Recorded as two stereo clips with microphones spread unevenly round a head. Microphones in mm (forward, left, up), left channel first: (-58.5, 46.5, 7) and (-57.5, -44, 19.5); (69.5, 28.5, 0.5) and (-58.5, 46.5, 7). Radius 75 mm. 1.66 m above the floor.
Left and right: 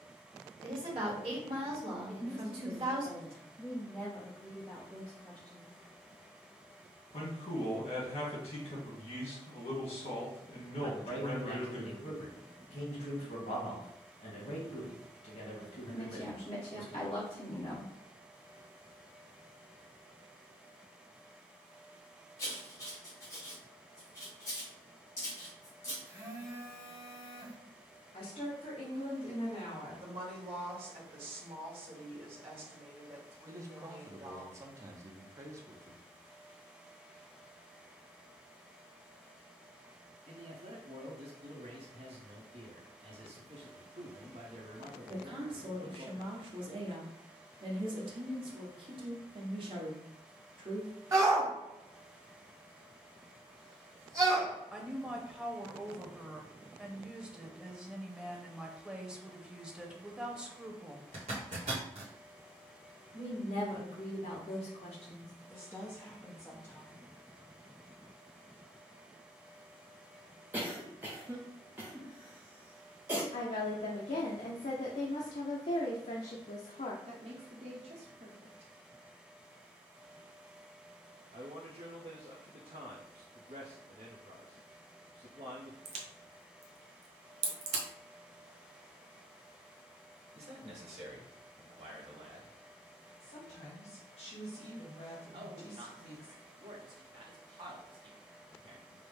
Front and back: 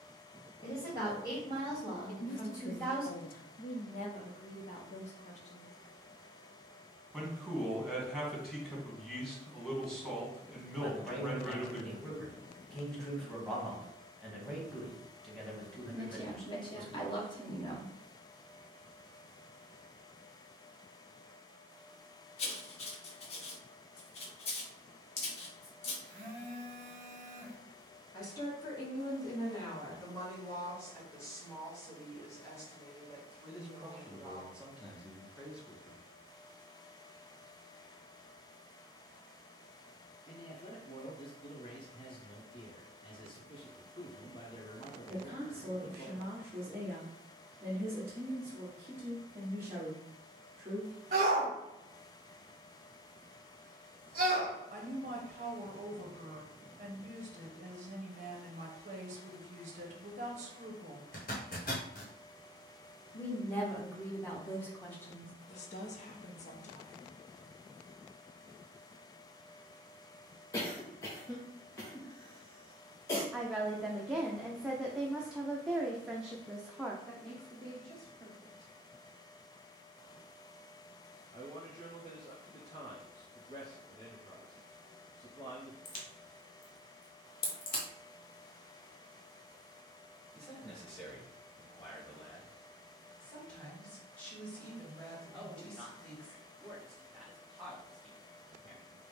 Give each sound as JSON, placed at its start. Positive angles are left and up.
{"t": 0.6, "sound": "a woman speaking", "azimuth_deg": -75, "distance_m": 1.3}
{"t": 2.1, "sound": "a woman speaking", "azimuth_deg": 5, "distance_m": 0.6}
{"t": 3.6, "sound": "a woman speaking", "azimuth_deg": 5, "distance_m": 0.7}
{"t": 7.1, "sound": "a man speaking", "azimuth_deg": 80, "distance_m": 1.8}
{"t": 10.8, "sound": "a man speaking", "azimuth_deg": 80, "distance_m": 1.6}
{"t": 15.9, "sound": "a woman speaking", "azimuth_deg": 45, "distance_m": 1.4}
{"t": 22.4, "sound": "writing", "azimuth_deg": 20, "distance_m": 0.9}
{"t": 26.1, "sound": "a phone buzzing", "azimuth_deg": -145, "distance_m": 1.4}
{"t": 28.1, "sound": "a woman speaking", "azimuth_deg": 50, "distance_m": 1.3}
{"t": 30.0, "sound": "a woman speaking", "azimuth_deg": -80, "distance_m": 1.3}
{"t": 33.5, "sound": "a man speaking", "azimuth_deg": -110, "distance_m": 0.6}
{"t": 40.3, "sound": "a man speaking", "azimuth_deg": -70, "distance_m": 0.9}
{"t": 45.1, "sound": "a woman speaking", "azimuth_deg": -115, "distance_m": 1.2}
{"t": 51.1, "sound": "a shout", "azimuth_deg": -145, "distance_m": 0.7}
{"t": 54.7, "sound": "a woman speaking", "azimuth_deg": -165, "distance_m": 0.8}
{"t": 61.1, "sound": "a zipper", "azimuth_deg": -50, "distance_m": 0.9}
{"t": 63.1, "sound": "a woman speaking", "azimuth_deg": 65, "distance_m": 1.1}
{"t": 65.5, "sound": "a woman speaking", "azimuth_deg": 10, "distance_m": 0.7}
{"t": 70.5, "sound": "a cough", "azimuth_deg": -60, "distance_m": 0.6}
{"t": 73.3, "sound": "a woman speaking", "azimuth_deg": 90, "distance_m": 0.5}
{"t": 77.0, "sound": "a woman speaking", "azimuth_deg": -95, "distance_m": 1.4}
{"t": 81.3, "sound": "a man speaking", "azimuth_deg": -75, "distance_m": 0.7}
{"t": 85.8, "sound": "a crack", "azimuth_deg": -70, "distance_m": 0.6}
{"t": 90.3, "sound": "a man speaking", "azimuth_deg": -90, "distance_m": 1.7}
{"t": 93.2, "sound": "a woman speaking", "azimuth_deg": 75, "distance_m": 1.5}
{"t": 95.3, "sound": "a man speaking", "azimuth_deg": -100, "distance_m": 1.0}